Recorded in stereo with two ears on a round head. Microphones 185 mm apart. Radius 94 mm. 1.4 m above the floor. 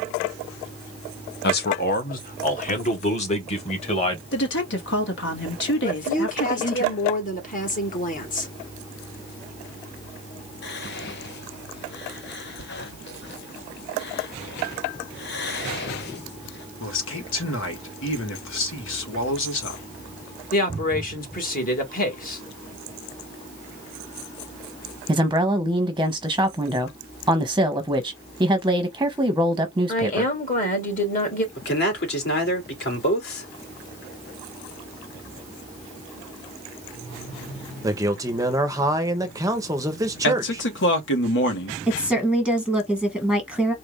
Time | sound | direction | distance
1.4 | a man speaking | 55° left (ahead or behind) | 1.0 m
4.3 | a woman speaking | 60° left (ahead or behind) | 1.8 m
5.8 | a woman speaking | 40° left (ahead or behind) | 1.7 m
10.6 | whispering | 50° left (ahead or behind) | 1.1 m
16.8 | a man speaking | 70° left (ahead or behind) | 1.8 m
20.5 | a man speaking | 45° left (ahead or behind) | 1.9 m
25.1 | a woman speaking | 15° right (ahead or behind) | 1.0 m
29.9 | a woman speaking | 40° left (ahead or behind) | 2.5 m
31.6 | a man speaking | 55° left (ahead or behind) | 3 m
37.8 | a man speaking | 15° right (ahead or behind) | 0.8 m
40.2 | a man speaking | 65° left (ahead or behind) | 1.5 m
41.9 | a woman speaking | 5° left (ahead or behind) | 1.3 m